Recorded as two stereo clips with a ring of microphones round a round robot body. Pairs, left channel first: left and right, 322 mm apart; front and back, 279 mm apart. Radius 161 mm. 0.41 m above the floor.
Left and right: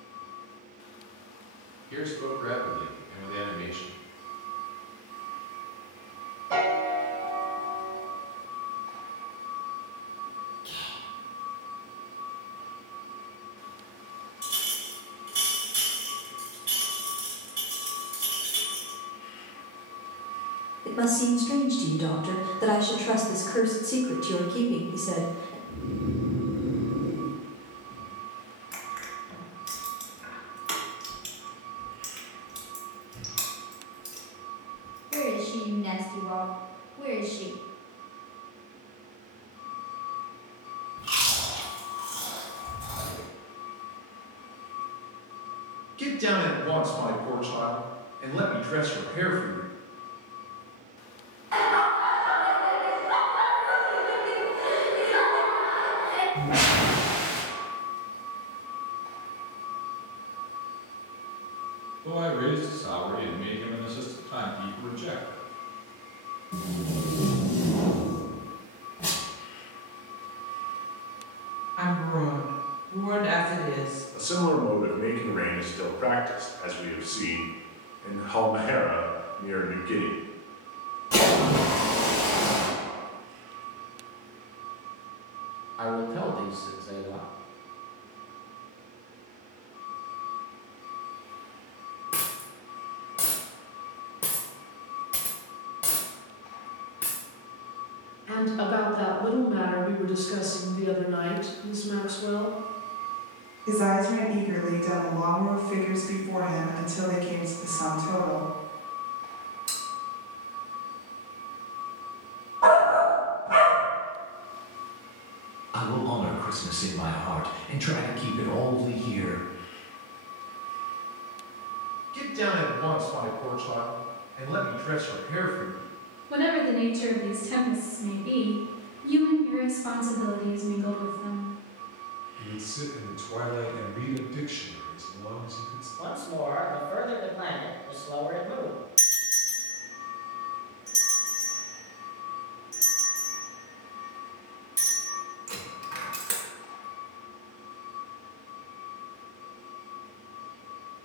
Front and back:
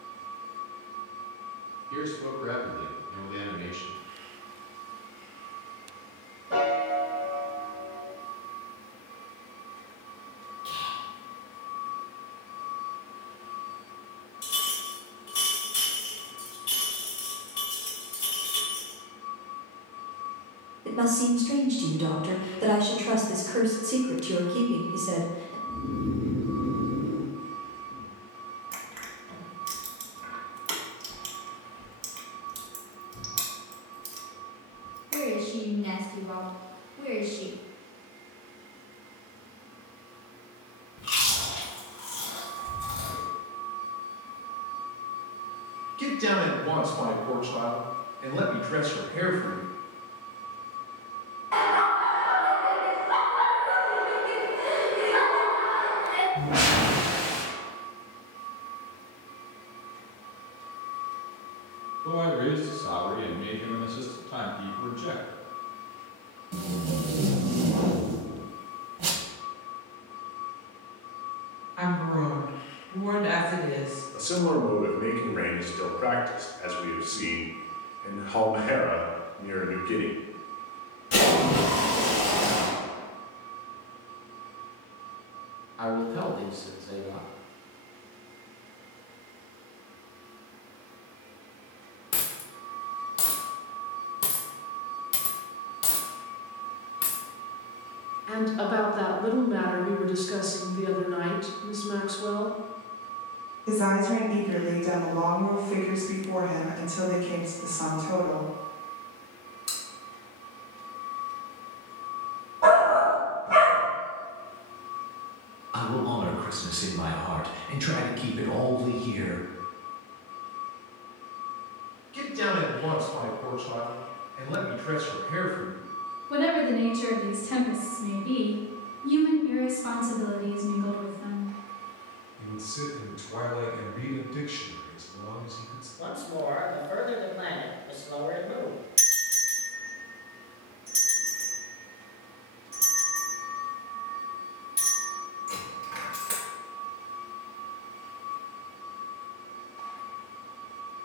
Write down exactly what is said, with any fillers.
Here, stroke rapidly and with animation. It must seem strange to you, Doctor, that I should trust this cursed secret to your keeping, he said. Where is she, you nasty Walt? Where is she? Get down at once, my poor child, and let me dress your hair for you. Though I raised his salary and made him an assistant timekeeper, rejected it. I'm ruined. Ruined as it is. A similar mode of making rain is still practiced, as we have seen in Halmahera near New Guinea. I will tell thee, said Zadok. And about that little matter we were discussing the other night, Miss Maxwell? His eyes ran eagerly down the long row of figures before him until they came to the sum total. I will honor Christmas in my heart and try to keep it all the year. Get down at once, my poor child, and let me dress your hair for you. Whatever the nature of these tempests may be, human irresponsibility is mingled with them. He would sit in the twilight and read a dictionary as long as he could sleep. Once more, the further the planet, the slower it moved.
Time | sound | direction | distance
1.9 | a man speaking | 75° right | 1.8 m
6.5 | a piano | 95° right | 0.5 m
10.7 | whispering | 140° left | 0.8 m
14.4 | a clink | 35° right | 1.7 m
20.9 | a woman speaking | 160° left | 0.9 m
25.6 | snoring | 90° right | 0.7 m
28.7 | crushing | straight behind | 0.8 m
35.1 | a woman speaking | 135° right | 0.8 m
41.0 | chewing | 15° right | 1.6 m
46.0 | a man speaking | 145° right | 0.9 m
51.5 | laughter | 80° right | 1.7 m
56.4 | a whoosh | 105° right | 1.3 m
62.0 | a man speaking | 50° right | 1.5 m
66.5 | tape being pulled | 175° left | 0.6 m
71.8 | a woman speaking | 35° right | 1.7 m
74.1 | a man speaking | 25° left | 0.9 m
81.1 | a splash | 15° left | 1.2 m
85.8 | a man speaking | straight behind | 1.0 m
92.1 | a dropped coin | 5° left | 0.9 m
98.3 | a woman speaking | 85° left | 0.8 m
103.7 | a woman speaking | 110° right | 1.3 m
109.7 | chewing | 25° right | 1.4 m
112.6 | a shout | 135° right | 1.2 m
115.7 | a man speaking | 150° left | 0.9 m
122.1 | a man speaking | 40° right | 1.9 m
126.3 | a woman speaking | 90° right | 1.4 m
132.4 | a man speaking | 45° right | 1.6 m
136.0 | a man speaking | 10° left | 1.2 m
139.0 | a doorbell | 155° right | 1.9 m
145.5 | a dropped coin | 120° right | 0.7 m